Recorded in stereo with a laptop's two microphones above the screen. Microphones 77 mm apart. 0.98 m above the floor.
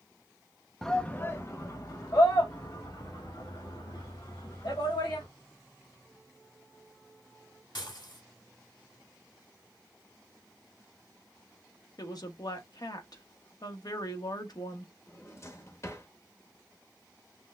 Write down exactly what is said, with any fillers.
It was a black cat, a very large one.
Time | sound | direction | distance
0.8 | a shout | 5° left (ahead or behind) | 0.5 m
7.8 | dishes clattering | 70° left (ahead or behind) | 2.5 m
12.0 | a woman speaking | 60° left (ahead or behind) | 1.1 m
15.1 | a drawer | 35° left (ahead or behind) | 1.0 m